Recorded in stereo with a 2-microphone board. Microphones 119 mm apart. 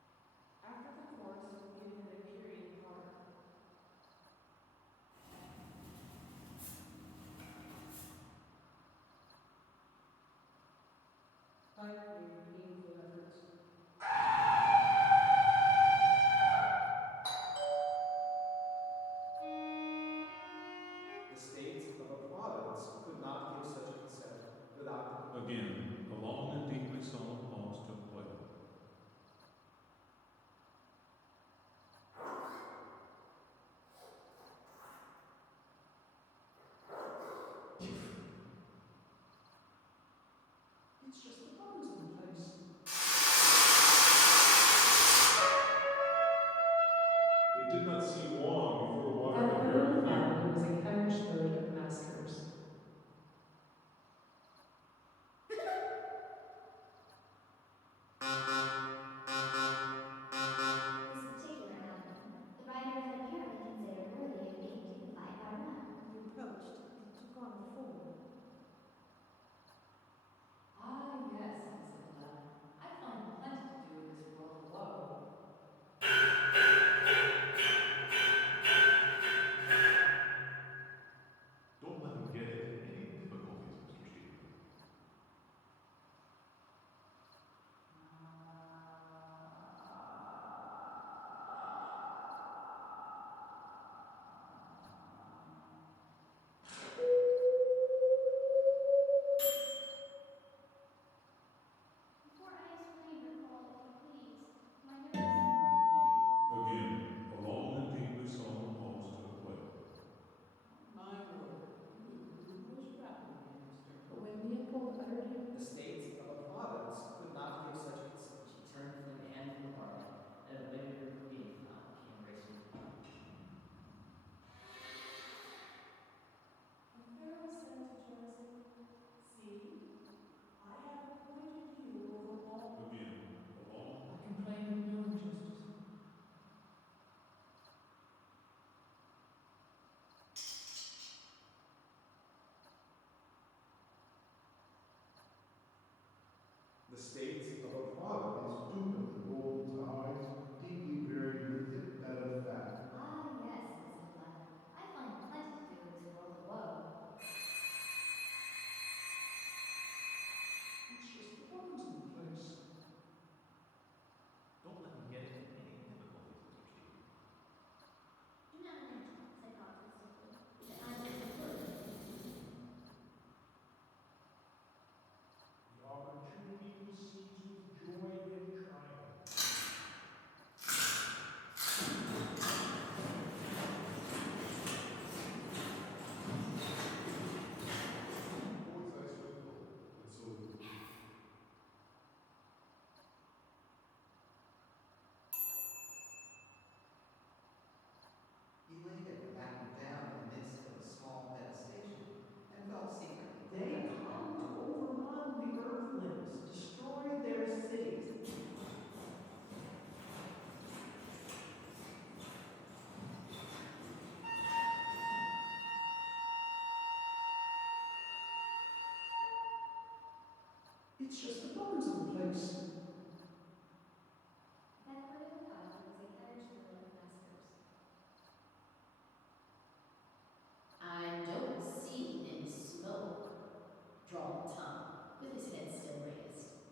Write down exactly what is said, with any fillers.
After the chorus, we'll give it a period part. Five painful efforts. The states of a province could not give such a consent without. Again, a long and deeply solemn pause took place. It's just the bones in place. It did not seem long before water and earth family was a hellish village of massacres. This particular album, the writer had apparently considered worthy of being dignified by one. He approached and took on the form. Ah, yes, Miss Hilda. I find plenty to do in this world of woe. Don't let him get into any difficulties, Mister Stephen. Before I explain the call, if you please, my nerves are Again, a long and deeply solemn pause took place. My lord, who was traveling, Mister When Leopold uttered him, The states of a province could not give such a consent. She turned from Anne from the party, and a lady group of beings now came racing. The Pharaoh said to Joseph, "See, I have appointed you over all." Again, a long. I complain of no injustice. The states of a province. Its doomed gold ties, deeply buried with it that of fact. Ah, yes, Miss Hilda. I find plenty to do in this world of woe. It's just the bones in place. Don't let him get into any difficulties, Mister Stephen. Do not imagine, said Godfrey simply, that I am concluded. The opportunity was seized with joy and triumph. Boyd's eyes were full, and so did he. He laid it back down in the midst of a small devastation and felt secretly. They come to overrun the earthlings, destroy their cities. It's just the bones in place. That part of the island was a hellish village of massacres. I don't see any smoke, drawled Tom, with his head still raised.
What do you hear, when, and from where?
0.6 s a woman speaking: 40° left (ahead or behind), 0.7 m; by 3.2 s 50° right (ahead or behind), 1.2 m
5.1 s writing: 45° right (ahead or behind), 0.7 m
11.8 s a woman speaking: 40° left (ahead or behind), 1.1 m
14.0 s a scream: 20° right (ahead or behind), 0.9 m
17.2 s a doorbell: 15° right (ahead or behind), 1.3 m
19.4 s a violin: 40° left (ahead or behind), 0.5 m
21.3 s a man speaking: 30° right (ahead or behind), 0.7 m
25.3 s a man speaking: 10° right (ahead or behind), 0.5 m
32.1 s a zipper: 40° right (ahead or behind), 1.6 m
37.8 s breathing: 40° left (ahead or behind), 0.8 m
41.0 s a man speaking: 45° right (ahead or behind), 1.0 m
42.9 s a drill: 10° right (ahead or behind), 1.1 m
45.4 s a trumpet: 30° right (ahead or behind), 1.0 m
47.5 s a man speaking: 35° left (ahead or behind), 1.4 m
49.2 s a woman speaking: 5° left (ahead or behind), 1.7 m
55.5 s a giggle: 20° right (ahead or behind), 0.6 m
58.2 s an alarm: 25° right (ahead or behind), 0.6 m
61.1 s a woman speaking: 40° left (ahead or behind), 1.3 m
66.1 s a woman speaking: 5° left (ahead or behind), 0.6 m
70.8 s a woman speaking: 5° left (ahead or behind), 1.5 m
76.0 s hammering: 45° right (ahead or behind), 0.8 m
81.8 s a man speaking: 15° left (ahead or behind), 0.7 m
87.9 s frying: 45° right (ahead or behind), 1.7 m
94.8 s crumpling: 40° left (ahead or behind), 0.9 m
97.0 s an alarm: 25° left (ahead or behind), 1.0 m
99.4 s a microwave: 50° right (ahead or behind), 1.3 m
102.2 s a woman speaking: 25° left (ahead or behind), 0.8 m
105.1 s a guitar: 60° right (ahead or behind), 0.6 m
106.5 s a man speaking: 25° right (ahead or behind), 0.7 m
110.6 s a woman speaking: 10° right (ahead or behind), 0.9 m
114.1 s a woman speaking: 15° left (ahead or behind), 0.6 m
115.5 s a man speaking: 40° left (ahead or behind), 0.8 m
118.4 s a man speaking: 55° right (ahead or behind), 1.9 m
122.7 s a drawer: 50° right (ahead or behind), 1.6 m
124.4 s a blender: 55° right (ahead or behind), 0.6 m
126.9 s a woman speaking: 50° right (ahead or behind), 1.7 m
132.7 s a man speaking: 25° left (ahead or behind), 0.7 m
134.1 s a woman speaking: 50° right (ahead or behind), 1.6 m
140.4 s cutlery clinking: 65° right (ahead or behind), 1.0 m
146.9 s a man speaking: 25° right (ahead or behind), 0.5 m
148.3 s a man speaking: 30° right (ahead or behind), 0.9 m
152.9 s a woman speaking: 25° right (ahead or behind), 1.4 m
157.2 s a phone ringing: 15° left (ahead or behind), 0.6 m
160.9 s a man speaking: 65° right (ahead or behind), 1.3 m
164.6 s a man speaking: 15° right (ahead or behind), 0.5 m
168.5 s a woman speaking: 35° right (ahead or behind), 1.2 m
170.6 s writing: 50° left (ahead or behind), 0.7 m
175.7 s a man speaking: 45° right (ahead or behind), 1.6 m
179.3 s chewing: 25° left (ahead or behind), 0.7 m
181.8 s a rattle: 15° left (ahead or behind), 1.6 m
188.6 s a man speaking: 40° right (ahead or behind), 1.4 m
190.6 s whispering: 15° right (ahead or behind), 0.9 m
195.3 s a chime: 10° right (ahead or behind), 0.9 m
198.7 s a man speaking: 10° left (ahead or behind), 1.4 m
203.5 s a woman speaking: 30° left (ahead or behind), 0.9 m
208.2 s a rattle: 65° right (ahead or behind), 1.7 m
214.2 s a flute: 60° right (ahead or behind), 1.5 m
221.0 s a man speaking: 15° right (ahead or behind), 0.7 m
224.8 s a woman speaking: 50° right (ahead or behind), 1.6 m
230.8 s a woman speaking: 45° right (ahead or behind), 0.9 m